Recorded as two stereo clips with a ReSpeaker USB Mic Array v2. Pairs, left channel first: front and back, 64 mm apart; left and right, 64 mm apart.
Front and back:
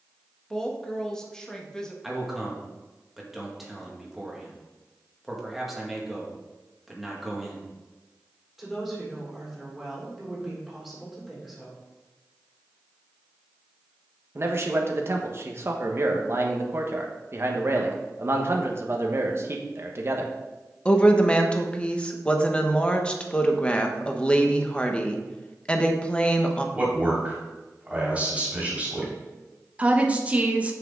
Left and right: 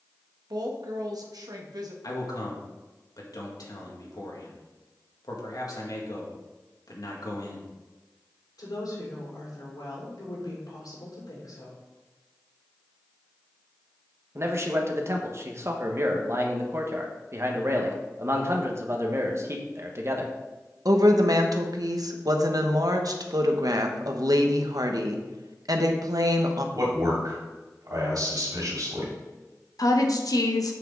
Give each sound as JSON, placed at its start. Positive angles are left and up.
{"t": 0.5, "sound": "a woman speaking", "azimuth_deg": -80, "distance_m": 1.3}
{"t": 2.0, "sound": "a man speaking", "azimuth_deg": 95, "distance_m": 1.9}
{"t": 8.6, "sound": "a woman speaking", "azimuth_deg": 90, "distance_m": 4.0}
{"t": 14.3, "sound": "a man speaking", "azimuth_deg": -135, "distance_m": 1.2}
{"t": 20.9, "sound": "a woman speaking", "azimuth_deg": -75, "distance_m": 1.0}
{"t": 26.8, "sound": "a man speaking", "azimuth_deg": -115, "distance_m": 2.5}
{"t": 29.8, "sound": "a woman speaking", "azimuth_deg": 110, "distance_m": 1.0}